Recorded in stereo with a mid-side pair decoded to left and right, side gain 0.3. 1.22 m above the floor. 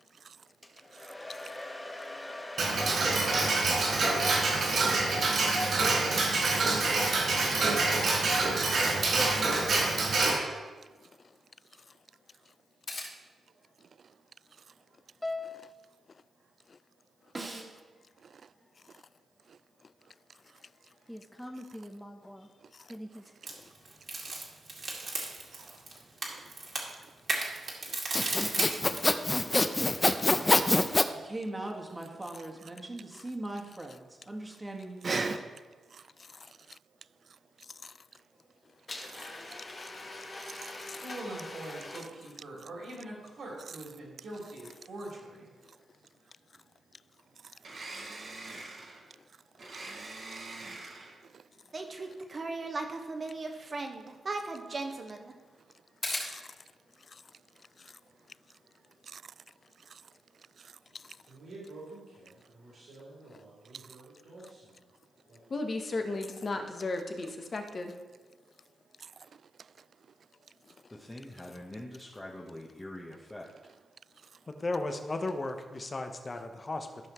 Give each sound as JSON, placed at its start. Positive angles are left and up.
{"t": 0.6, "sound": "a hair dryer", "azimuth_deg": 30, "distance_m": 1.1}
{"t": 2.6, "sound": "ticking", "azimuth_deg": -60, "distance_m": 3.5}
{"t": 12.9, "sound": "a camera shutter", "azimuth_deg": 50, "distance_m": 2.5}
{"t": 15.2, "sound": "a piano", "azimuth_deg": 30, "distance_m": 0.8}
{"t": 17.4, "sound": "a snare drum", "azimuth_deg": -25, "distance_m": 1.9}
{"t": 21.1, "sound": "a woman speaking", "azimuth_deg": 10, "distance_m": 0.8}
{"t": 23.5, "sound": "a crack", "azimuth_deg": -45, "distance_m": 2.5}
{"t": 28.1, "sound": "sawing", "azimuth_deg": 35, "distance_m": 0.5}
{"t": 31.1, "sound": "a woman speaking", "azimuth_deg": -15, "distance_m": 1.6}
{"t": 35.0, "sound": "breathing", "azimuth_deg": -40, "distance_m": 0.8}
{"t": 38.9, "sound": "a blender", "azimuth_deg": 55, "distance_m": 1.3}
{"t": 41.0, "sound": "a woman speaking", "azimuth_deg": -65, "distance_m": 3.5}
{"t": 47.6, "sound": "a blender", "azimuth_deg": -55, "distance_m": 1.8}
{"t": 51.7, "sound": "a woman speaking", "azimuth_deg": -35, "distance_m": 1.3}
{"t": 56.0, "sound": "a camera shutter", "azimuth_deg": 50, "distance_m": 3.0}
{"t": 61.3, "sound": "a man speaking", "azimuth_deg": -65, "distance_m": 3.5}
{"t": 65.5, "sound": "a woman speaking", "azimuth_deg": 55, "distance_m": 1.1}
{"t": 70.9, "sound": "a man speaking", "azimuth_deg": 25, "distance_m": 1.1}
{"t": 74.5, "sound": "a man speaking", "azimuth_deg": 45, "distance_m": 0.9}